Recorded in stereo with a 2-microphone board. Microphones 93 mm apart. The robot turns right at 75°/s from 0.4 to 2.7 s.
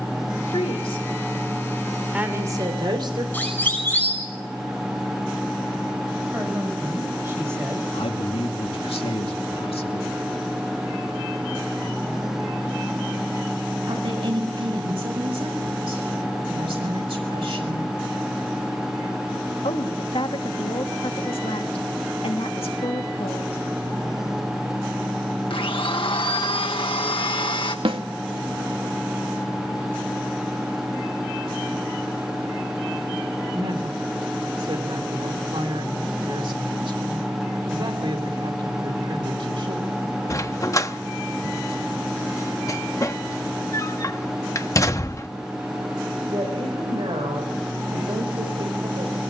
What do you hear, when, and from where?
0.5 s a woman speaking: 70° left (ahead or behind), 4 m; by 3.2 s 55° right (ahead or behind), 4 m
3.3 s a siren: 20° left (ahead or behind), 9 m
6.3 s a woman speaking: 25° right (ahead or behind), 6 m
7.9 s a man speaking: 85° left, 2.5 m
13.9 s a woman speaking: 75° right (ahead or behind), 6 m
19.6 s a woman speaking: 75° left (ahead or behind), 1.8 m
25.5 s a blender: 70° left (ahead or behind), 1.5 m
27.9 s a snare drum: 70° right (ahead or behind), 2.5 m
33.5 s a woman speaking: 60° right (ahead or behind), 3.5 m
40.3 s a dog barking: 35° left (ahead or behind), 0.8 m
46.2 s a woman speaking: 70° right (ahead or behind), 5.5 m